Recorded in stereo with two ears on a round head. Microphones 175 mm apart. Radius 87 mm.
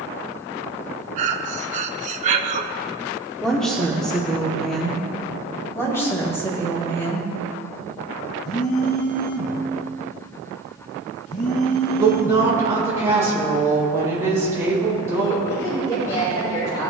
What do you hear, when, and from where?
1.2 s breathing: 35° right (ahead or behind), 0.6 m
3.4 s a woman speaking: 5° left (ahead or behind), 1.1 m
5.8 s a woman speaking: 15° left (ahead or behind), 3.5 m
8.4 s a phone buzzing: 40° left (ahead or behind), 3 m
12.0 s a woman speaking: 15° right (ahead or behind), 4 m
15.5 s a woman speaking: 15° left (ahead or behind), 3.5 m